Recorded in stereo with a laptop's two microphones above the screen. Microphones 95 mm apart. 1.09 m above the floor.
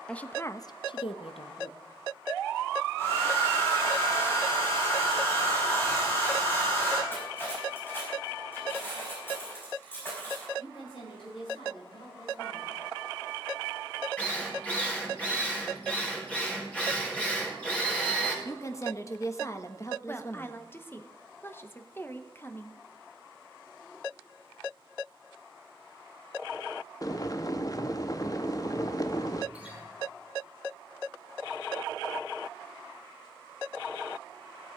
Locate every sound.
0.1 s a woman speaking: 10° left (ahead or behind), 0.9 m; by 1.8 s 80° left, 1.2 m
3.0 s a hair dryer: 30° left (ahead or behind), 5.5 m
7.1 s cutlery clinking: 25° left (ahead or behind), 5 m
10.6 s a woman speaking: 70° left (ahead or behind), 4.5 m
14.2 s a drill: 15° left (ahead or behind), 4.5 m
18.4 s a woman speaking: 30° left (ahead or behind), 1.5 m
20.1 s a woman speaking: 25° left (ahead or behind), 1.2 m
27.0 s boiling: 40° left (ahead or behind), 0.5 m
29.5 s a guitar: 15° right (ahead or behind), 2.5 m